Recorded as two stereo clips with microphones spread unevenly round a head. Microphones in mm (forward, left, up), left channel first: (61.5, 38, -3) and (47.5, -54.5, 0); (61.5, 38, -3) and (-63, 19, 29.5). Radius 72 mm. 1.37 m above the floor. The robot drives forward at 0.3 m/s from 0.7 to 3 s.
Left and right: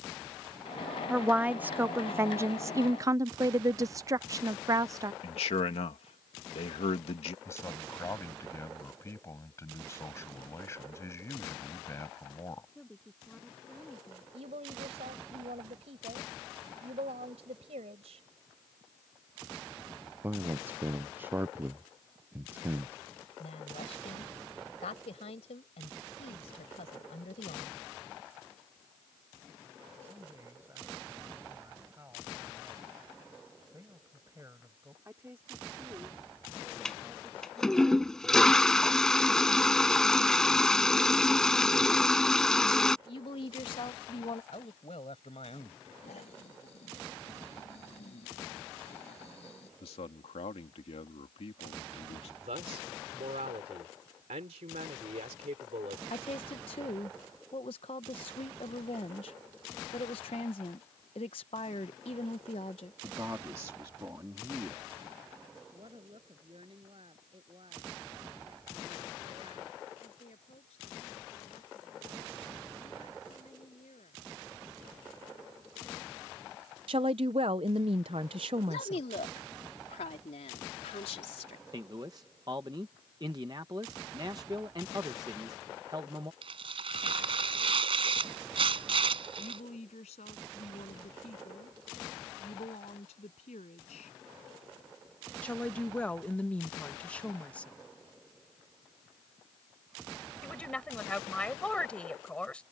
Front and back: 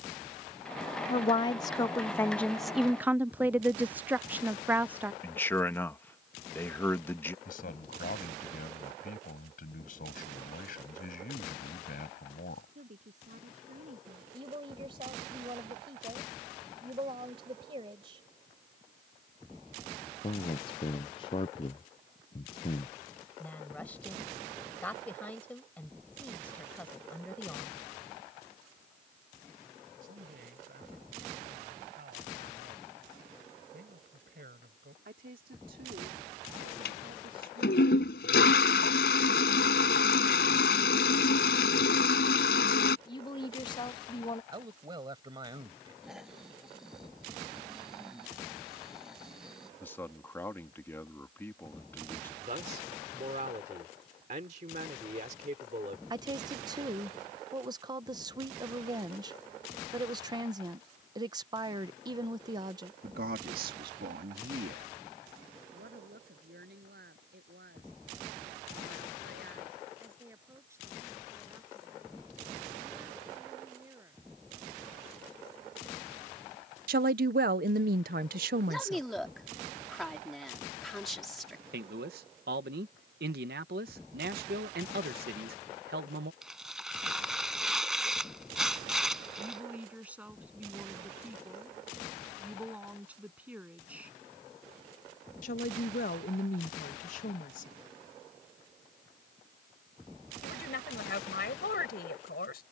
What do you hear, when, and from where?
1.1 s a woman speaking: 25° right; by 5.1 s 80° right
5.2 s a man speaking: 80° left
7.5 s a man speaking: 25° left
12.8 s a woman speaking: 165° left
14.3 s a woman speaking: 115° right
20.2 s a man speaking: 30° right
23.4 s a woman speaking: 90° left
30.0 s a man speaking: 175° right
35.0 s a woman speaking: 170° right
36.9 s a toilet flushing: 5° right
43.1 s a woman speaking: 60° left
44.5 s a man speaking: 135° left
46.0 s snoring: 105° left
49.8 s a man speaking: 85° left
52.4 s a man speaking: 125° right
56.1 s a woman speaking: 130° left
63.0 s a man speaking: 170° right
65.7 s a woman speaking: 155° right
70.0 s a woman speaking: 120° left
76.9 s a woman speaking: 145° right
78.7 s a woman speaking: 100° left
81.7 s a man speaking: 165° right
86.4 s tearing paper: 90° right
89.4 s a woman speaking: 110° left
95.4 s a woman speaking: 5° left
100.4 s a woman speaking: 5° left